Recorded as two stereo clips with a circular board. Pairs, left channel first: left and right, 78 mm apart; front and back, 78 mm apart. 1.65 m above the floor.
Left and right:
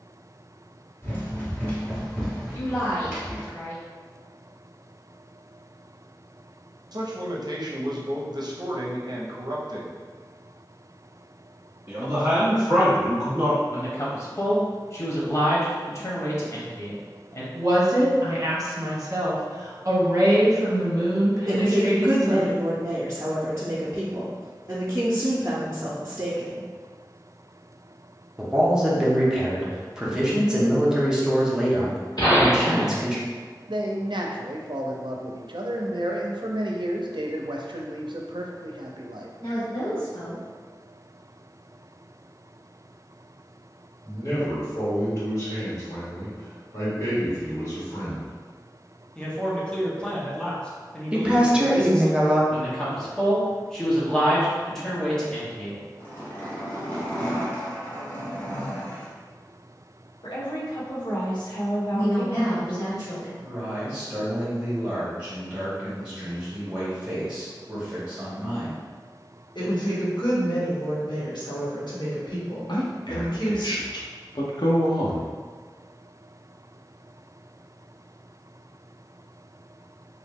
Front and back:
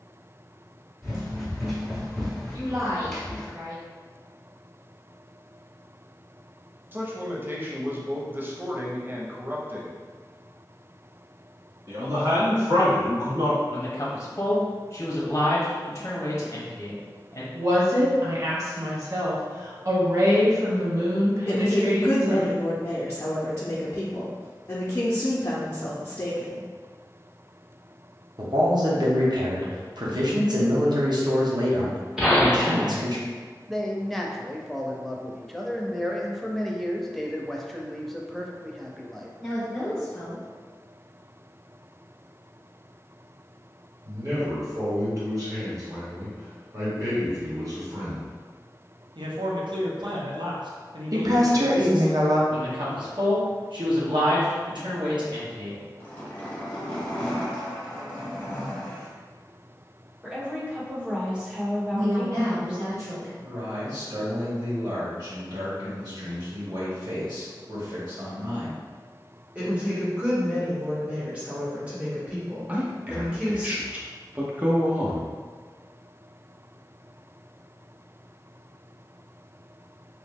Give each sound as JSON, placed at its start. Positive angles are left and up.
{"t": 1.0, "sound": "running footsteps", "azimuth_deg": 100, "distance_m": 1.8}
{"t": 2.5, "sound": "a woman speaking", "azimuth_deg": 150, "distance_m": 1.9}
{"t": 6.9, "sound": "a man speaking", "azimuth_deg": -120, "distance_m": 0.7}
{"t": 11.9, "sound": "a man speaking", "azimuth_deg": -145, "distance_m": 1.5}
{"t": 13.7, "sound": "a man speaking", "azimuth_deg": 50, "distance_m": 0.8}
{"t": 17.6, "sound": "a woman speaking", "azimuth_deg": -135, "distance_m": 1.1}
{"t": 21.5, "sound": "a woman speaking", "azimuth_deg": -40, "distance_m": 0.5}
{"t": 28.4, "sound": "a man speaking", "azimuth_deg": -170, "distance_m": 0.9}
{"t": 32.2, "sound": "a gunshot", "azimuth_deg": 100, "distance_m": 1.3}
{"t": 33.7, "sound": "a man speaking", "azimuth_deg": -90, "distance_m": 0.5}
{"t": 39.4, "sound": "a woman speaking", "azimuth_deg": 75, "distance_m": 0.9}
{"t": 44.0, "sound": "a man speaking", "azimuth_deg": 135, "distance_m": 1.6}
{"t": 49.1, "sound": "a man speaking", "azimuth_deg": 170, "distance_m": 0.7}
{"t": 51.1, "sound": "a woman speaking", "azimuth_deg": -165, "distance_m": 0.6}
{"t": 52.5, "sound": "a man speaking", "azimuth_deg": 175, "distance_m": 1.1}
{"t": 56.0, "sound": "a zipper", "azimuth_deg": 60, "distance_m": 1.1}
{"t": 60.2, "sound": "a woman speaking", "azimuth_deg": 105, "distance_m": 1.3}
{"t": 61.9, "sound": "a woman speaking", "azimuth_deg": 140, "distance_m": 1.8}
{"t": 63.4, "sound": "a man speaking", "azimuth_deg": -165, "distance_m": 1.8}
{"t": 69.5, "sound": "a woman speaking", "azimuth_deg": 105, "distance_m": 1.4}
{"t": 72.7, "sound": "a man speaking", "azimuth_deg": 110, "distance_m": 0.8}